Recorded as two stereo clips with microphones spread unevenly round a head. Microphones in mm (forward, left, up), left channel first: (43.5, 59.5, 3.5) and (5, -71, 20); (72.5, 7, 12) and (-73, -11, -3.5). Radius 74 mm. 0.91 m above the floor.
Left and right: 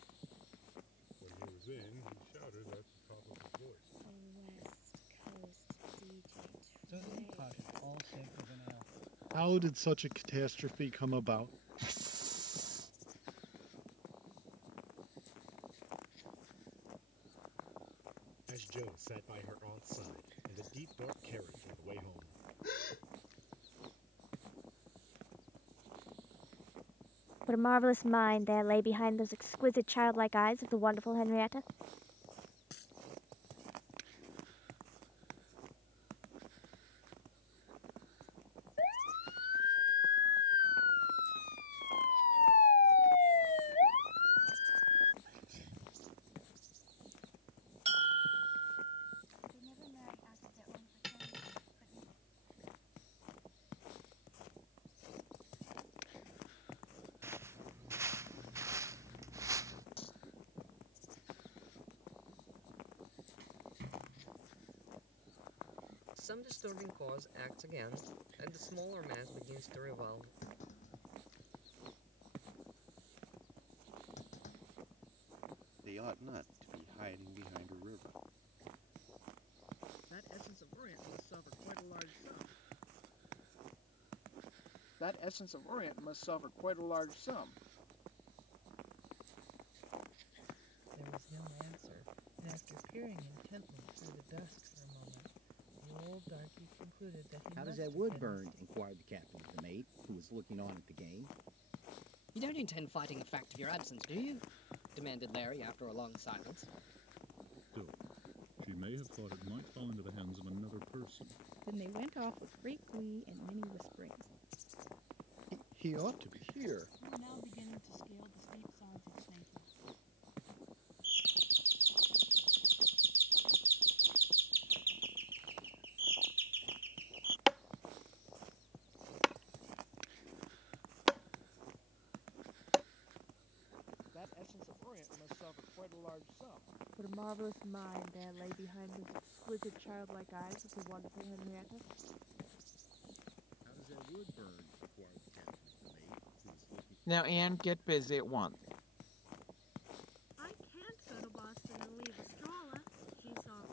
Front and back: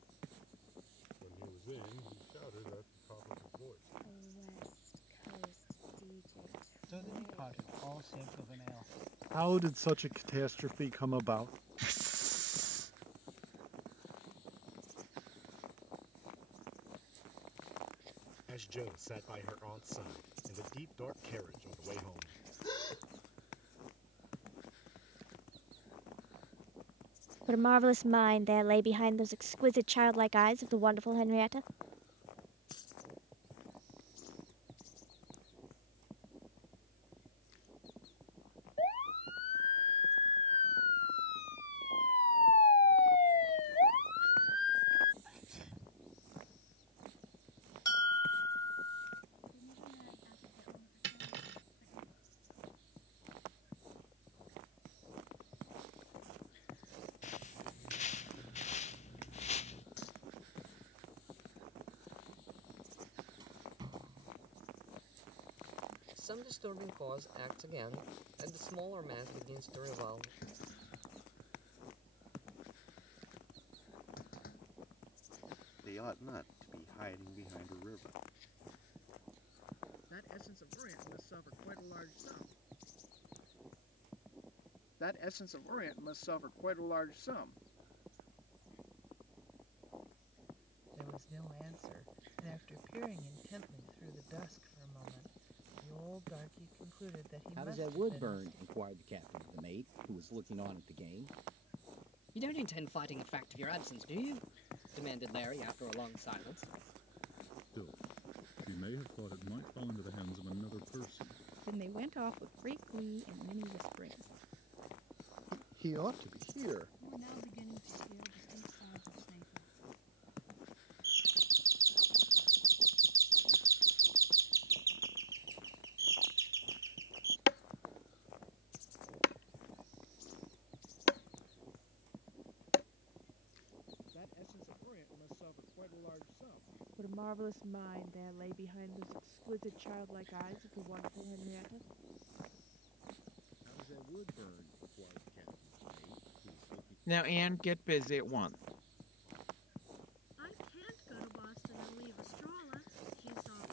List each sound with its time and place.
1.2 s a man speaking: 50° left; by 3.9 s 85° left
4.0 s a woman speaking: 65° right
6.9 s a man speaking: 85° right
9.3 s a man speaking: 110° right
11.8 s a hiss: 165° right
18.5 s a man speaking: 85° right
22.6 s a gasp: 70° left
27.5 s a woman speaking: 145° left
32.7 s a dropped coin: 70° left
38.8 s a siren: 55° left; by 45.1 s 40° left
45.2 s a sneeze: 85° right
47.9 s a bell: 60° right
49.5 s a woman speaking: 15° right
51.0 s cutlery clinking: 165° left
57.2 s footsteps: 35° right; by 59.9 s 40° right
60.0 s a dropped coin: 25° left
63.4 s a rattle: 110° right
66.2 s a man speaking: 115° right
70.4 s a clunk: 40° left
75.8 s a man speaking: 65° right
80.1 s a man speaking: 35° left
85.0 s a man speaking: 30° left
91.0 s a woman speaking: 80° right
97.6 s a man speaking: 130° right
102.3 s a man speaking: 55° left
107.7 s a man speaking: 55° right
111.7 s a woman speaking: 150° right
115.5 s a man speaking: 125° right
117.0 s a woman speaking: 35° left
121.0 s a doorbell: 175° right
127.5 s chopping: 20° right
134.1 s a man speaking: 15° right
137.0 s a woman speaking: 175° left
143.7 s a man speaking: 50° left
147.1 s a woman speaking: 30° left
150.4 s a woman speaking: straight ahead